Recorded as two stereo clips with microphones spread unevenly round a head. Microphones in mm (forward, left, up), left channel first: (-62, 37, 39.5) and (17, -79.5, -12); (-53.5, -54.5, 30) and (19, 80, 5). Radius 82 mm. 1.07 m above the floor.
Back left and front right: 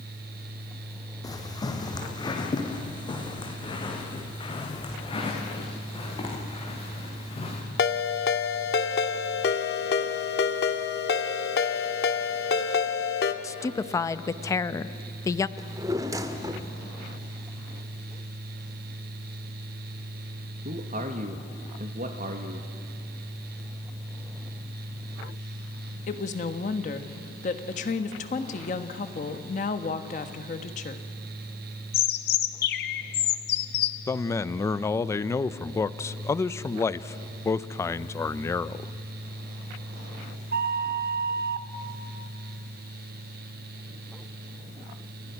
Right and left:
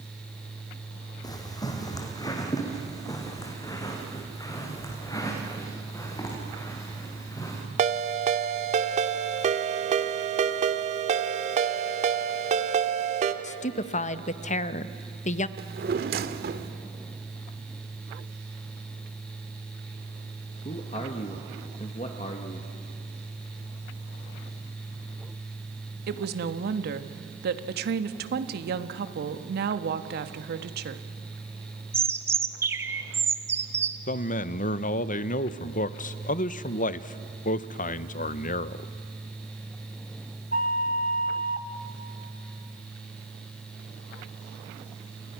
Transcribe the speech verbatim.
Stupefied with terror, the young... Who are you, and what are you? It was no wonder that a train of twenty young couple now walked after her to church. Some men learn all they know from books, others from life. Both kinds are narrow.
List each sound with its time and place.
1.2 s footsteps: straight behind, 3 m; by 7.6 s 175° left, 8 m
7.8 s a ringtone: 105° left, 1.7 m
13.4 s a woman speaking: 165° right, 0.8 m
15.6 s a drawer: 25° left, 1.2 m
20.6 s a man speaking: 65° right, 1.6 m
26.1 s a woman speaking: 75° left, 1.5 m
31.9 s a bird: 135° left, 1.3 m
34.1 s a man speaking: 155° right, 0.7 m
40.5 s a flute: 75° right, 1.0 m